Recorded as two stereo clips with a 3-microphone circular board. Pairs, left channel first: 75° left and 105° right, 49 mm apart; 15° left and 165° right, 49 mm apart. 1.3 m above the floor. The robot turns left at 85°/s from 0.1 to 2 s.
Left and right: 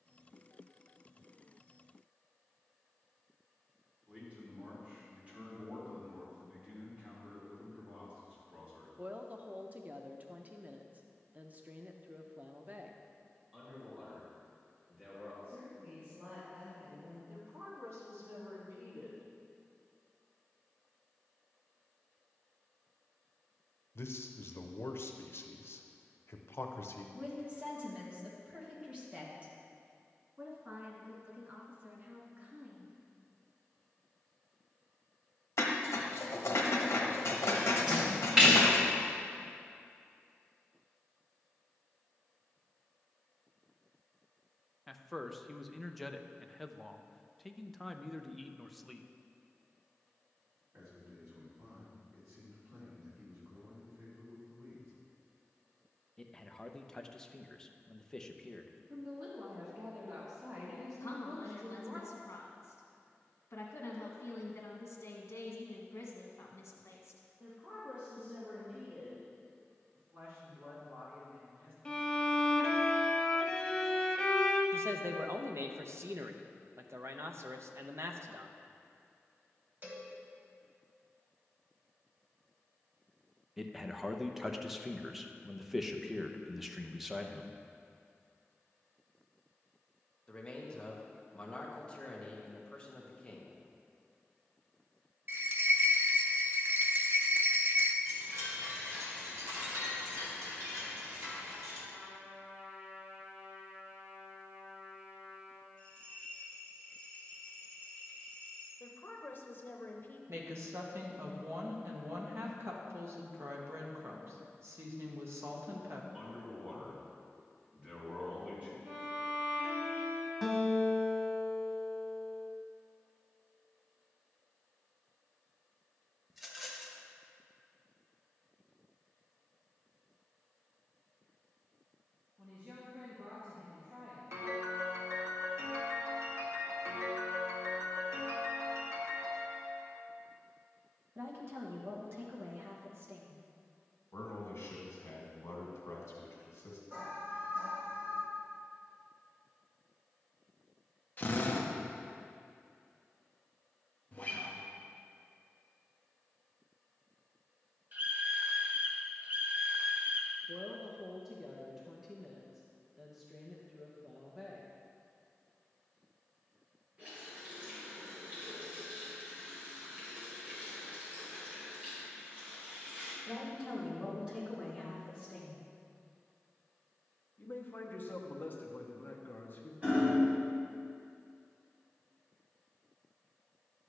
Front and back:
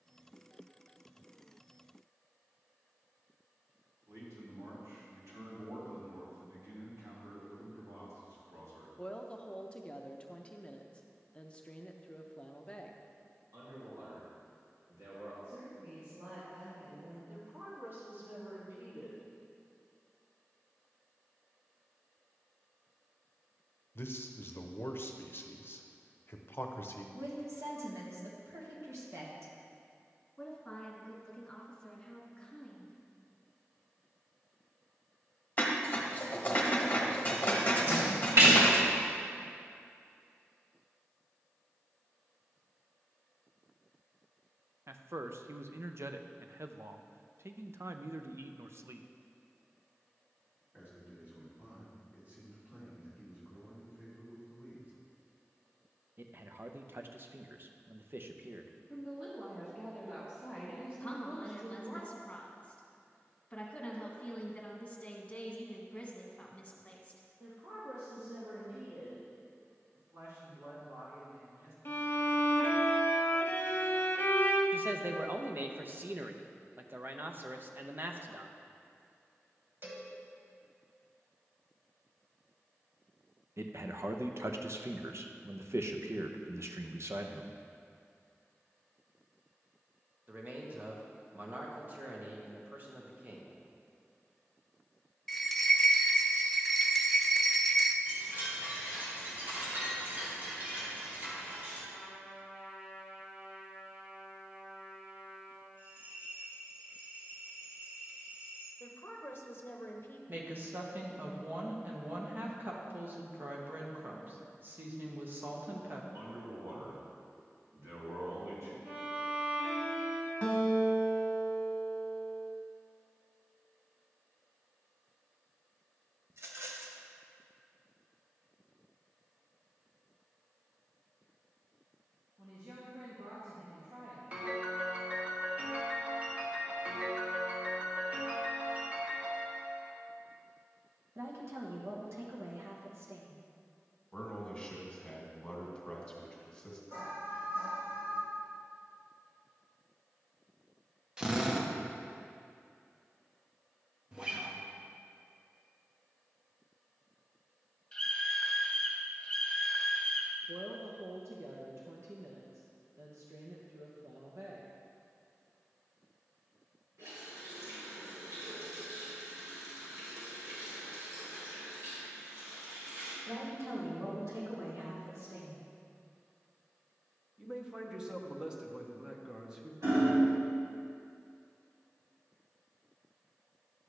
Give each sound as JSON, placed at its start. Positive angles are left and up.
{"t": 4.1, "sound": "a man speaking", "azimuth_deg": -165, "distance_m": 3.5}
{"t": 9.0, "sound": "a woman speaking", "azimuth_deg": -50, "distance_m": 0.6}
{"t": 13.5, "sound": "a man speaking", "azimuth_deg": 180, "distance_m": 2.5}
{"t": 15.4, "sound": "a woman speaking", "azimuth_deg": -145, "distance_m": 2.5}
{"t": 17.3, "sound": "a woman speaking", "azimuth_deg": -125, "distance_m": 2.5}
{"t": 23.9, "sound": "a man speaking", "azimuth_deg": 50, "distance_m": 0.7}
{"t": 27.1, "sound": "a woman speaking", "azimuth_deg": -170, "distance_m": 1.9}
{"t": 30.4, "sound": "a woman speaking", "azimuth_deg": -60, "distance_m": 1.9}
{"t": 35.6, "sound": "dishes clattering", "azimuth_deg": 70, "distance_m": 1.1}
{"t": 37.9, "sound": "a splash", "azimuth_deg": 180, "distance_m": 3.5}
{"t": 44.9, "sound": "a man speaking", "azimuth_deg": 165, "distance_m": 0.5}
{"t": 50.7, "sound": "a man speaking", "azimuth_deg": -115, "distance_m": 3.0}
{"t": 56.2, "sound": "a man speaking", "azimuth_deg": 150, "distance_m": 0.7}
{"t": 58.9, "sound": "a woman speaking", "azimuth_deg": -95, "distance_m": 1.4}
{"t": 61.0, "sound": "a woman speaking", "azimuth_deg": 75, "distance_m": 1.6}
{"t": 67.4, "sound": "a woman speaking", "azimuth_deg": -160, "distance_m": 1.8}
{"t": 69.9, "sound": "a man speaking", "azimuth_deg": -145, "distance_m": 3.5}
{"t": 71.8, "sound": "a violin", "azimuth_deg": 5, "distance_m": 0.9}
{"t": 74.7, "sound": "a man speaking", "azimuth_deg": -125, "distance_m": 0.7}
{"t": 79.8, "sound": "a cowbell", "azimuth_deg": -140, "distance_m": 1.7}
{"t": 83.6, "sound": "a man speaking", "azimuth_deg": 170, "distance_m": 0.7}
{"t": 90.3, "sound": "a man speaking", "azimuth_deg": 145, "distance_m": 1.5}
{"t": 95.3, "sound": "a bell", "azimuth_deg": -70, "distance_m": 0.7}
{"t": 98.0, "sound": "a chime", "azimuth_deg": -120, "distance_m": 2.5}
{"t": 101.9, "sound": "a trumpet", "azimuth_deg": -105, "distance_m": 3.0}
{"t": 105.8, "sound": "a bell", "azimuth_deg": 150, "distance_m": 2.5}
{"t": 108.8, "sound": "a woman speaking", "azimuth_deg": 50, "distance_m": 0.8}
{"t": 110.3, "sound": "a woman speaking", "azimuth_deg": -125, "distance_m": 1.3}
{"t": 116.1, "sound": "a man speaking", "azimuth_deg": -170, "distance_m": 3.5}
{"t": 118.8, "sound": "a violin", "azimuth_deg": -115, "distance_m": 2.5}
{"t": 120.4, "sound": "a guitar", "azimuth_deg": -20, "distance_m": 1.3}
{"t": 126.3, "sound": "a rattle", "azimuth_deg": 170, "distance_m": 0.9}
{"t": 132.4, "sound": "a woman speaking", "azimuth_deg": -160, "distance_m": 1.9}
{"t": 134.3, "sound": "a piano", "azimuth_deg": -105, "distance_m": 1.4}
{"t": 141.2, "sound": "a woman speaking", "azimuth_deg": -140, "distance_m": 1.3}
{"t": 144.1, "sound": "a man speaking", "azimuth_deg": 85, "distance_m": 2.0}
{"t": 146.9, "sound": "an alarm", "azimuth_deg": -145, "distance_m": 3.5}
{"t": 151.2, "sound": "a drill", "azimuth_deg": 120, "distance_m": 1.0}
{"t": 154.1, "sound": "a guitar", "azimuth_deg": 125, "distance_m": 1.0}
{"t": 157.9, "sound": "a scream", "azimuth_deg": -65, "distance_m": 1.8}
{"t": 160.5, "sound": "a woman speaking", "azimuth_deg": 175, "distance_m": 0.8}
{"t": 167.0, "sound": "a running tap", "azimuth_deg": -165, "distance_m": 3.5}
{"t": 173.3, "sound": "a woman speaking", "azimuth_deg": 180, "distance_m": 3.5}
{"t": 177.4, "sound": "a man speaking", "azimuth_deg": 120, "distance_m": 1.1}
{"t": 179.8, "sound": "hammering", "azimuth_deg": -165, "distance_m": 3.0}